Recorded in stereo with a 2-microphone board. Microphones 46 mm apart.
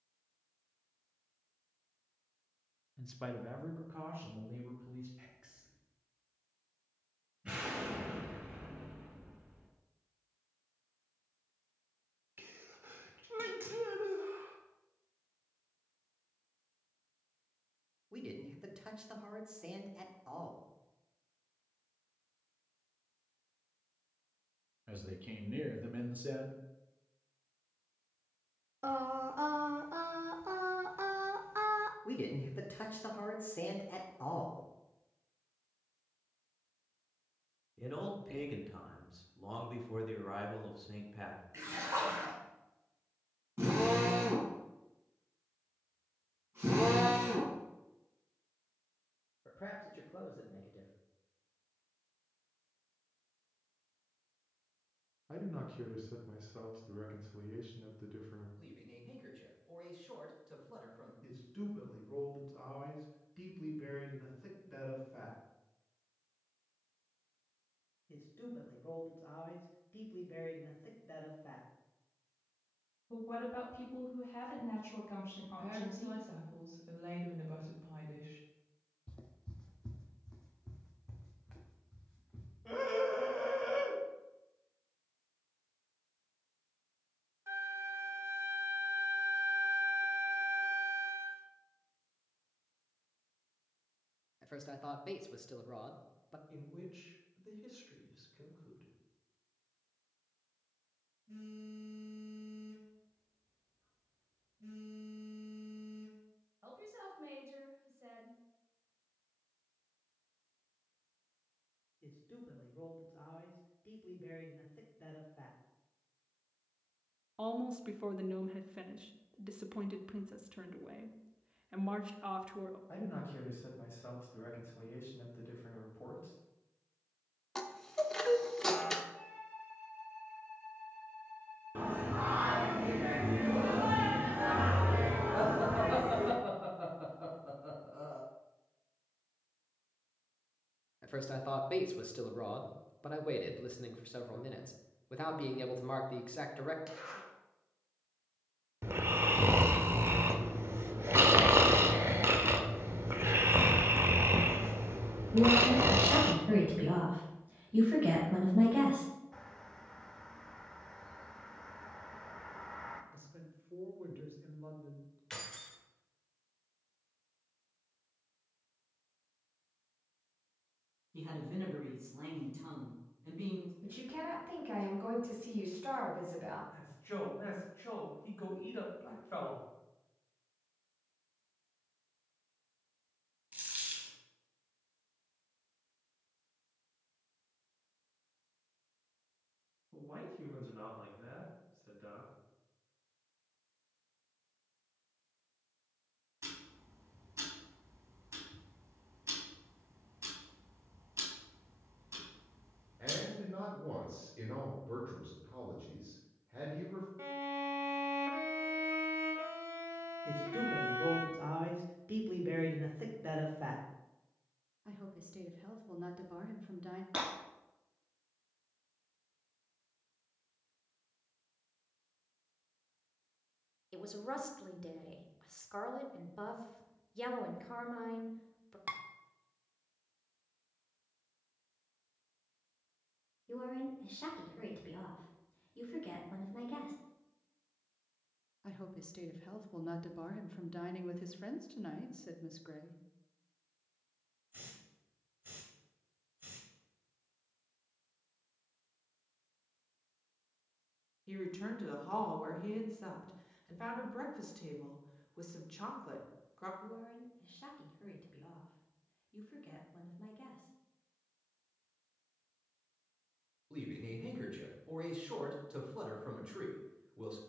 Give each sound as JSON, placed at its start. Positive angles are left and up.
{"t": 3.0, "sound": "a man speaking", "side_deg": 15, "distance_m": 0.9}
{"t": 5.2, "sound": "whispering", "side_deg": -15, "distance_m": 1.2}
{"t": 7.4, "sound": "an explosion", "side_deg": -30, "distance_m": 4.0}
{"t": 12.4, "sound": "a sneeze", "side_deg": -50, "distance_m": 1.1}
{"t": 18.1, "sound": "a man speaking", "side_deg": -15, "distance_m": 1.2}
{"t": 24.9, "sound": "a man speaking", "side_deg": -35, "distance_m": 1.1}
{"t": 28.8, "sound": "singing", "side_deg": -60, "distance_m": 0.6}
{"t": 32.0, "sound": "a man speaking", "side_deg": 40, "distance_m": 1.1}
{"t": 37.8, "sound": "a man speaking", "side_deg": 0, "distance_m": 1.6}
{"t": 41.5, "sound": "a splash", "side_deg": -80, "distance_m": 3.0}
{"t": 43.6, "sound": "a drill", "side_deg": -60, "distance_m": 4.0}
{"t": 49.5, "sound": "a man speaking", "side_deg": 50, "distance_m": 1.2}
{"t": 55.3, "sound": "a man speaking", "side_deg": -15, "distance_m": 1.1}
{"t": 58.6, "sound": "a man speaking", "side_deg": -15, "distance_m": 1.9}
{"t": 61.2, "sound": "a man speaking", "side_deg": 5, "distance_m": 3.5}
{"t": 68.1, "sound": "a man speaking", "side_deg": 45, "distance_m": 2.5}
{"t": 73.1, "sound": "a woman speaking", "side_deg": 65, "distance_m": 2.0}
{"t": 75.6, "sound": "a woman speaking", "side_deg": -60, "distance_m": 2.5}
{"t": 79.1, "sound": "footsteps", "side_deg": 20, "distance_m": 0.8}
{"t": 82.7, "sound": "a scream", "side_deg": 5, "distance_m": 2.5}
{"t": 87.5, "sound": "a flute", "side_deg": -60, "distance_m": 0.5}
{"t": 94.4, "sound": "a man speaking", "side_deg": 10, "distance_m": 0.8}
{"t": 96.5, "sound": "a woman speaking", "side_deg": 0, "distance_m": 2.0}
{"t": 101.3, "sound": "a phone buzzing", "side_deg": -80, "distance_m": 4.0}
{"t": 106.6, "sound": "a woman speaking", "side_deg": -65, "distance_m": 2.0}
{"t": 112.0, "sound": "a man speaking", "side_deg": 35, "distance_m": 1.8}
{"t": 117.4, "sound": "a woman speaking", "side_deg": -20, "distance_m": 0.7}
{"t": 122.9, "sound": "a man speaking", "side_deg": 55, "distance_m": 3.0}
{"t": 127.5, "sound": "a chime", "side_deg": 10, "distance_m": 0.7}
{"t": 129.1, "sound": "a flute", "side_deg": 35, "distance_m": 3.5}
{"t": 131.8, "sound": "singing", "side_deg": -45, "distance_m": 1.6}
{"t": 135.3, "sound": "laughter", "side_deg": -25, "distance_m": 4.5}
{"t": 141.0, "sound": "a man speaking", "side_deg": 25, "distance_m": 1.0}
{"t": 146.9, "sound": "a zipper", "side_deg": -10, "distance_m": 2.5}
{"t": 148.8, "sound": "snoring", "side_deg": -60, "distance_m": 0.6}
{"t": 155.3, "sound": "a woman speaking", "side_deg": -35, "distance_m": 2.0}
{"t": 159.3, "sound": "a bird", "side_deg": 10, "distance_m": 0.7}
{"t": 163.1, "sound": "a woman speaking", "side_deg": -50, "distance_m": 1.4}
{"t": 165.3, "sound": "keys jangling", "side_deg": 10, "distance_m": 1.2}
{"t": 171.1, "sound": "a man speaking", "side_deg": -65, "distance_m": 4.0}
{"t": 173.8, "sound": "a woman speaking", "side_deg": -45, "distance_m": 2.5}
{"t": 176.7, "sound": "a man speaking", "side_deg": 55, "distance_m": 3.0}
{"t": 183.5, "sound": "a dropped coin", "side_deg": -35, "distance_m": 1.3}
{"t": 189.9, "sound": "a man speaking", "side_deg": -50, "distance_m": 4.0}
{"t": 196.4, "sound": "ticking", "side_deg": -80, "distance_m": 1.8}
{"t": 203.0, "sound": "a man speaking", "side_deg": -40, "distance_m": 1.9}
{"t": 207.2, "sound": "a violin", "side_deg": -65, "distance_m": 0.8}
{"t": 210.2, "sound": "a man speaking", "side_deg": -45, "distance_m": 1.6}
{"t": 214.8, "sound": "a woman speaking", "side_deg": -25, "distance_m": 0.9}
{"t": 217.1, "sound": "breaking glass", "side_deg": -25, "distance_m": 4.5}
{"t": 223.9, "sound": "a woman speaking", "side_deg": 10, "distance_m": 1.2}
{"t": 228.9, "sound": "dishes clattering", "side_deg": -40, "distance_m": 0.7}
{"t": 233.5, "sound": "a woman speaking", "side_deg": 30, "distance_m": 1.9}
{"t": 238.6, "sound": "a woman speaking", "side_deg": 20, "distance_m": 0.7}
{"t": 244.5, "sound": "a hiss", "side_deg": -45, "distance_m": 1.4}
{"t": 251.3, "sound": "a woman speaking", "side_deg": 10, "distance_m": 1.5}
{"t": 256.8, "sound": "a woman speaking", "side_deg": 25, "distance_m": 1.4}
{"t": 263.7, "sound": "a man speaking", "side_deg": -20, "distance_m": 1.8}